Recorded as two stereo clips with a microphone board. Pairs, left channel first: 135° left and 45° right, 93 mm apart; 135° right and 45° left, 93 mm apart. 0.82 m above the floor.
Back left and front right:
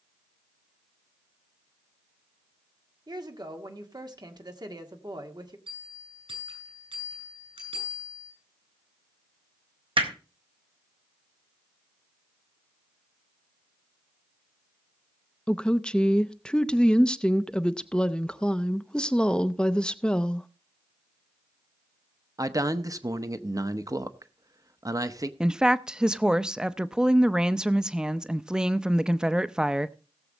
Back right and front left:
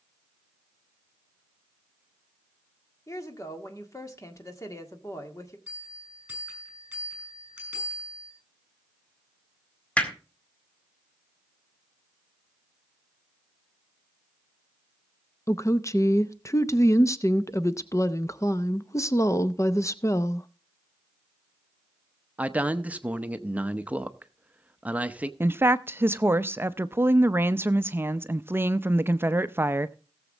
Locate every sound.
3.1 s a woman speaking: 85° right, 1.8 m
5.7 s a bell: 30° right, 7 m
10.0 s hammering: 60° right, 1.9 m
15.5 s a woman speaking: 150° right, 0.6 m
22.4 s a man speaking: 20° right, 0.7 m
25.4 s a woman speaking: 25° left, 0.5 m